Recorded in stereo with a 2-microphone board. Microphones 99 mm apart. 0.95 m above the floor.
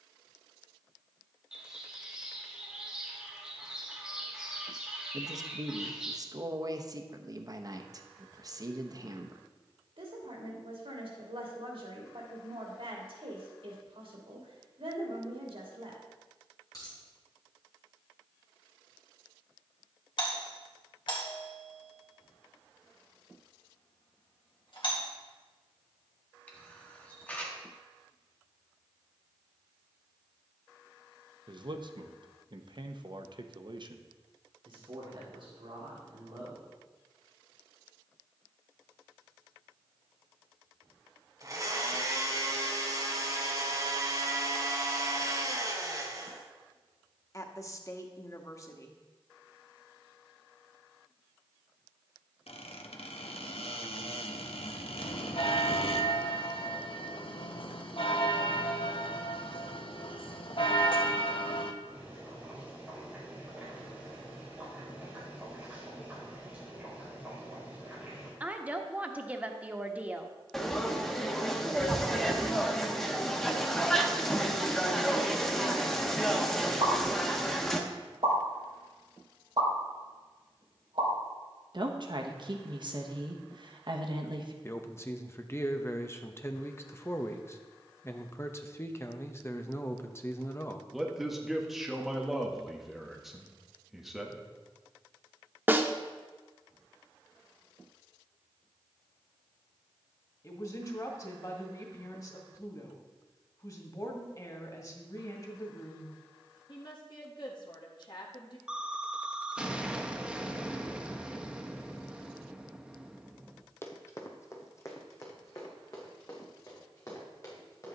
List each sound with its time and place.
1.5 s a bird: 10° right (ahead or behind), 1.9 m
5.1 s a man speaking: 40° right (ahead or behind), 0.8 m
10.0 s a woman speaking: 70° right (ahead or behind), 2.5 m
16.7 s a dropped coin: 35° left (ahead or behind), 3 m
20.2 s a doorbell: 55° left (ahead or behind), 1.9 m
26.5 s a camera shutter: 15° left (ahead or behind), 1.6 m
31.5 s a man speaking: 50° right (ahead or behind), 0.8 m
34.6 s a man speaking: 60° right (ahead or behind), 2.5 m
41.4 s a blender: 40° right (ahead or behind), 1.4 m
47.3 s a woman speaking: 35° left (ahead or behind), 1.2 m
52.5 s a squeak: 85° left, 0.9 m
55.0 s a bell: 65° left (ahead or behind), 0.9 m
61.8 s boiling: 15° right (ahead or behind), 5 m
68.4 s a woman speaking: 15° right (ahead or behind), 1.0 m
70.5 s frying: 5° left (ahead or behind), 1.1 m
76.8 s a pop: 60° right (ahead or behind), 5 m
81.7 s a woman speaking: 50° right (ahead or behind), 1.2 m
84.6 s a man speaking: 25° left (ahead or behind), 0.8 m
90.9 s a man speaking: 5° right (ahead or behind), 1.3 m
95.7 s a snare drum: 20° right (ahead or behind), 0.7 m
100.4 s a woman speaking: 35° left (ahead or behind), 1.9 m
106.7 s a woman speaking: 50° left (ahead or behind), 1.6 m
108.7 s an explosion: 10° right (ahead or behind), 0.8 m
113.8 s running footsteps: 25° left (ahead or behind), 1.1 m; by 118.0 s 30° left (ahead or behind), 5.5 m